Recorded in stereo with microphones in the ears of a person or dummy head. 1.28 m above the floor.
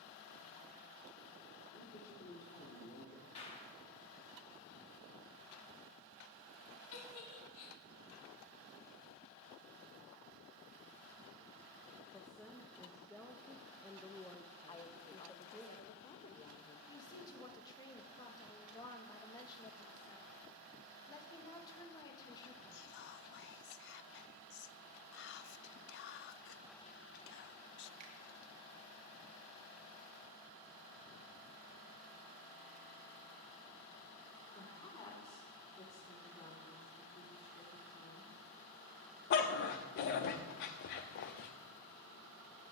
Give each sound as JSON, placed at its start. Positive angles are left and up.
{"t": 1.7, "sound": "a man speaking", "side_deg": 40, "distance_m": 3.0}
{"t": 3.4, "sound": "a clap", "side_deg": 30, "distance_m": 2.5}
{"t": 6.9, "sound": "a giggle", "side_deg": 75, "distance_m": 2.5}
{"t": 12.1, "sound": "a woman speaking", "side_deg": 0, "distance_m": 0.9}
{"t": 14.7, "sound": "a woman speaking", "side_deg": 30, "distance_m": 1.1}
{"t": 16.9, "sound": "a woman speaking", "side_deg": 20, "distance_m": 1.6}
{"t": 22.7, "sound": "whispering", "side_deg": 55, "distance_m": 0.5}
{"t": 28.0, "sound": "a finger snap", "side_deg": -50, "distance_m": 2.5}
{"t": 34.5, "sound": "a woman speaking", "side_deg": 35, "distance_m": 4.5}
{"t": 39.3, "sound": "a dog barking", "side_deg": 45, "distance_m": 0.8}